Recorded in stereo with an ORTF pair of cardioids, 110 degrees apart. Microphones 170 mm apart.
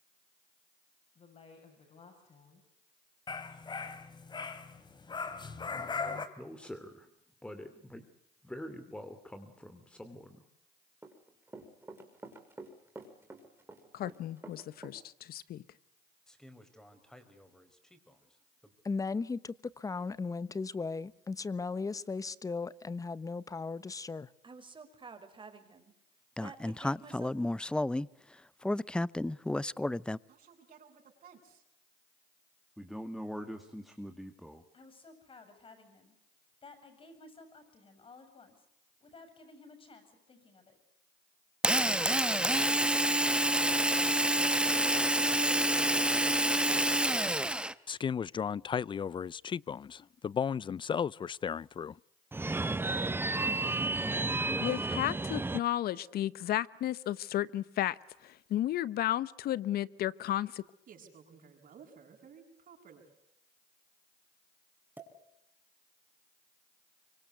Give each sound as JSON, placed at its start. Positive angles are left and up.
{"t": 1.1, "sound": "a woman speaking", "azimuth_deg": 40, "distance_m": 7.5}
{"t": 3.3, "sound": "a dog barking", "azimuth_deg": 25, "distance_m": 2.5}
{"t": 6.4, "sound": "a man speaking", "azimuth_deg": 5, "distance_m": 3.0}
{"t": 11.0, "sound": "running footsteps", "azimuth_deg": -15, "distance_m": 6.0}
{"t": 13.9, "sound": "a woman speaking", "azimuth_deg": 65, "distance_m": 1.2}
{"t": 16.3, "sound": "a man speaking", "azimuth_deg": 5, "distance_m": 5.0}
{"t": 18.9, "sound": "a woman speaking", "azimuth_deg": 20, "distance_m": 1.1}
{"t": 24.4, "sound": "a woman speaking", "azimuth_deg": -30, "distance_m": 5.5}
{"t": 26.4, "sound": "a man speaking", "azimuth_deg": 5, "distance_m": 0.6}
{"t": 30.3, "sound": "a woman speaking", "azimuth_deg": -55, "distance_m": 7.5}
{"t": 32.8, "sound": "a man speaking", "azimuth_deg": 0, "distance_m": 2.5}
{"t": 34.7, "sound": "a woman speaking", "azimuth_deg": 30, "distance_m": 8.0}
{"t": 41.6, "sound": "a drill", "azimuth_deg": -5, "distance_m": 0.8}
{"t": 47.9, "sound": "a man speaking", "azimuth_deg": 30, "distance_m": 0.5}
{"t": 52.3, "sound": "a phone ringing", "azimuth_deg": -15, "distance_m": 0.7}
{"t": 54.6, "sound": "a woman speaking", "azimuth_deg": 65, "distance_m": 1.0}
{"t": 60.9, "sound": "a woman speaking", "azimuth_deg": -55, "distance_m": 8.0}
{"t": 65.0, "sound": "a pop", "azimuth_deg": -10, "distance_m": 5.5}